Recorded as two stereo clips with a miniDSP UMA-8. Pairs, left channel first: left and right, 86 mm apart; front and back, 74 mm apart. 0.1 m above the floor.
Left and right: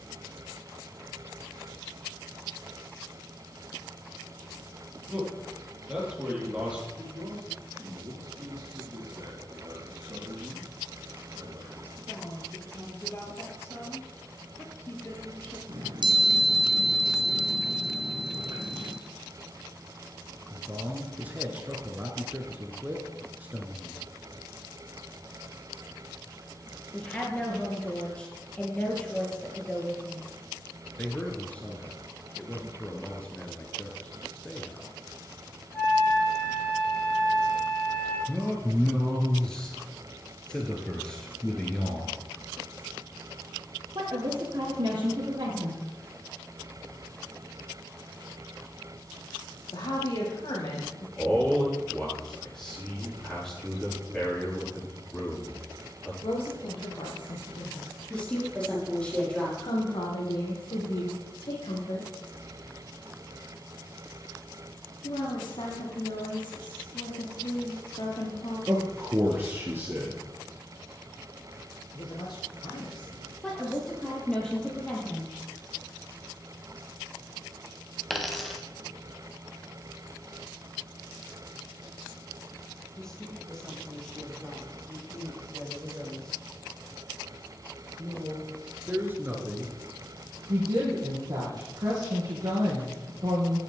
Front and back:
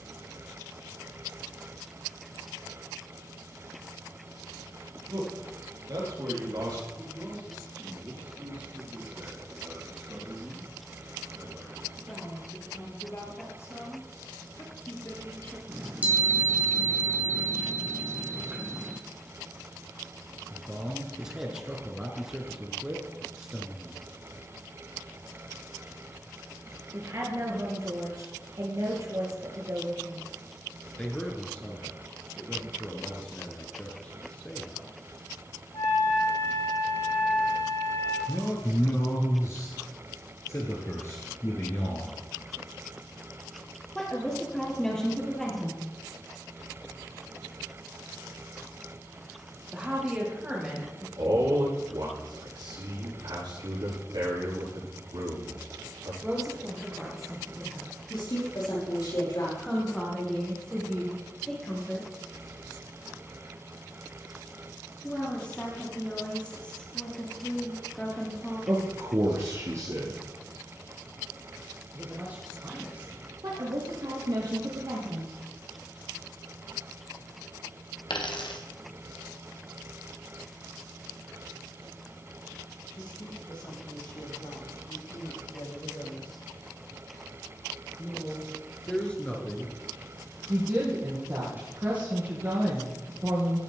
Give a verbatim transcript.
Look, that's where you lost the book. About that song, he said he the ball, his head struck the rocky surface of the cliff, stunned him. We had no home, George, and no choice but to go with him. They hurriedly saw her. It wasn't for a moment's matter like Jefferson to say how. God knows, said the first with a yawn. What aristocratic notion to prevent him? The hobby of hermit. All at once I see you pass through the barrier with the room. Rosa pulled her heart sensibly. The seat for something she had dropped. Come, Father dear, said he. Take comfort. Well, it starts with the noise, like a three broken clock. Of course, she said. What aristocratic notion to prevent him? No, there is nothing. He did, in fact, press him to dine upon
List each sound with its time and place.
5.1 s a man speaking: 165° right, 3.5 m
7.0 s a man speaking: 125° right, 4 m
12.0 s a woman speaking: 40° left, 2.0 m
15.7 s a chime: 115° right, 1.8 m
20.5 s a man speaking: 115° right, 1.2 m
26.9 s a woman speaking: 165° left, 2.5 m
31.0 s a man speaking: 40° left, 1.2 m
35.7 s a flute: 15° left, 4.5 m
38.3 s a man speaking: 15° left, 1.5 m
44.0 s a woman speaking: 85° right, 2.5 m
49.7 s a woman speaking: 105° left, 4 m
51.2 s a man speaking: 170° left, 6.5 m
56.2 s a woman speaking: 90° left, 3 m
58.1 s a woman speaking: 15° left, 5 m
59.6 s a woman speaking: 80° left, 4 m
65.0 s a woman speaking: 75° left, 5.5 m
68.7 s a man speaking: 150° right, 1.7 m
71.9 s a man speaking: 115° left, 3 m
73.4 s a woman speaking: 170° left, 2.5 m
78.1 s a dropped coin: straight ahead, 2 m
83.0 s a woman speaking: 10° left, 4.5 m
88.0 s a man speaking: 60° right, 1.6 m
90.5 s a woman speaking: 125° right, 3.5 m